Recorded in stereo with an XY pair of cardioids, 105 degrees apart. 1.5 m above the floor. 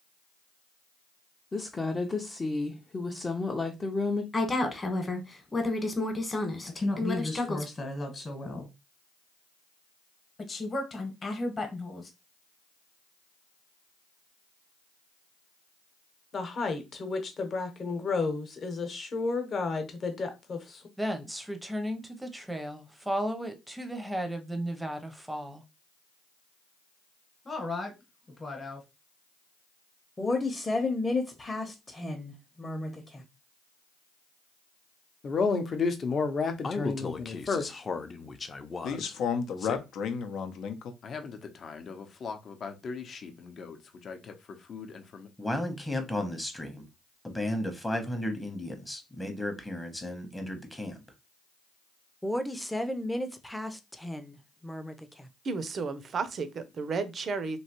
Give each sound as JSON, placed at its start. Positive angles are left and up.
{"t": 1.5, "sound": "a woman speaking", "azimuth_deg": 20, "distance_m": 0.6}
{"t": 4.3, "sound": "a woman speaking", "azimuth_deg": 20, "distance_m": 1.1}
{"t": 6.7, "sound": "a woman speaking", "azimuth_deg": 25, "distance_m": 1.2}
{"t": 10.4, "sound": "a woman speaking", "azimuth_deg": 30, "distance_m": 1.1}
{"t": 16.3, "sound": "a woman speaking", "azimuth_deg": 40, "distance_m": 1.0}
{"t": 21.0, "sound": "a woman speaking", "azimuth_deg": -10, "distance_m": 0.7}
{"t": 27.4, "sound": "a man speaking", "azimuth_deg": 25, "distance_m": 1.2}
{"t": 30.2, "sound": "a woman speaking", "azimuth_deg": 20, "distance_m": 0.8}
{"t": 35.2, "sound": "a man speaking", "azimuth_deg": 40, "distance_m": 0.7}
{"t": 36.6, "sound": "a man speaking", "azimuth_deg": 30, "distance_m": 0.6}
{"t": 38.8, "sound": "a man speaking", "azimuth_deg": 70, "distance_m": 0.7}
{"t": 41.0, "sound": "a man speaking", "azimuth_deg": 45, "distance_m": 0.7}
{"t": 45.4, "sound": "a man speaking", "azimuth_deg": 10, "distance_m": 0.8}
{"t": 52.2, "sound": "a woman speaking", "azimuth_deg": 0, "distance_m": 0.5}
{"t": 55.5, "sound": "a woman speaking", "azimuth_deg": -50, "distance_m": 0.5}